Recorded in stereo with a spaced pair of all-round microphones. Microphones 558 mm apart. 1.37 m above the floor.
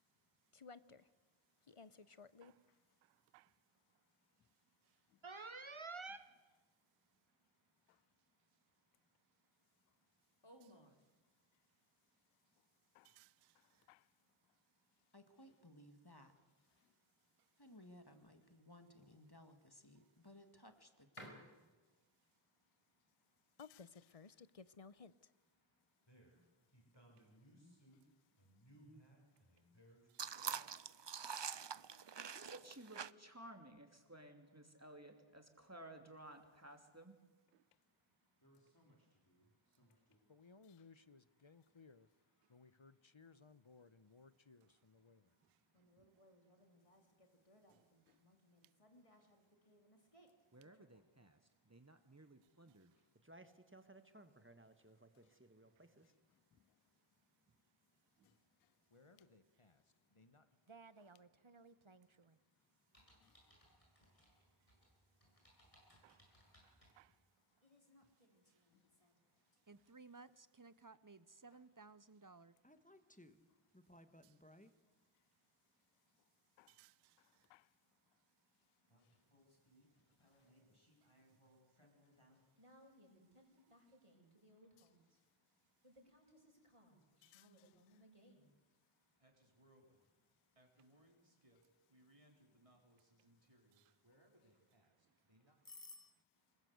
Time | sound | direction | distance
0.5 | a woman speaking | 65° left (ahead or behind) | 0.9 m
5.2 | an alarm | 55° right (ahead or behind) | 1.1 m
10.4 | a woman speaking | 50° left (ahead or behind) | 3 m
15.1 | a woman speaking | 40° left (ahead or behind) | 2 m
21.2 | a door slam | 75° left (ahead or behind) | 5 m
23.6 | a woman speaking | 80° left | 0.8 m
26.1 | a man speaking | 45° left (ahead or behind) | 7 m
30.2 | chewing | 50° right (ahead or behind) | 0.5 m
32.4 | a woman speaking | 25° right (ahead or behind) | 3 m
38.4 | a man speaking | 40° left (ahead or behind) | 3.5 m
40.3 | a man speaking | 55° left (ahead or behind) | 0.9 m
45.7 | a woman speaking | 75° left (ahead or behind) | 2.5 m
50.5 | a man speaking | 30° right (ahead or behind) | 1.1 m
53.1 | a man speaking | 20° right (ahead or behind) | 1.6 m
58.9 | a man speaking | 60° left (ahead or behind) | 1.2 m
60.7 | a woman speaking | 55° right (ahead or behind) | 1.1 m
62.9 | typing on a keyboard | 80° left | 7.5 m
67.6 | a woman speaking | 85° left | 4 m
69.7 | a woman speaking | 35° right (ahead or behind) | 0.8 m
72.6 | a woman speaking | 15° left (ahead or behind) | 1.3 m
78.9 | a man speaking | 60° left (ahead or behind) | 8.5 m
82.6 | a woman speaking | 70° right (ahead or behind) | 6.5 m
89.2 | a man speaking | 75° right (ahead or behind) | 4 m
94.0 | a man speaking | 50° right (ahead or behind) | 4.5 m
95.7 | a doorbell | 35° left (ahead or behind) | 1.4 m